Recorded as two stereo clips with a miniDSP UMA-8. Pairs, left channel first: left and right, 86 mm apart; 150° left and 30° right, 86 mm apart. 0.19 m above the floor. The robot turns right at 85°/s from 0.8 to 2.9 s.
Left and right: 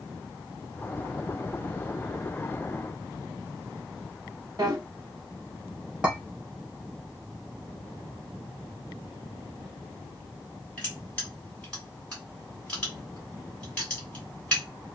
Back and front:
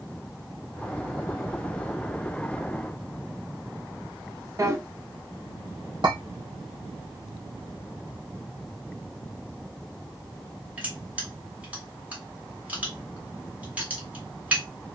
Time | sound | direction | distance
4.6 | a drawer | 65° right | 0.9 m
6.0 | a clink | 15° right | 1.9 m
10.8 | crushing | 30° left | 1.9 m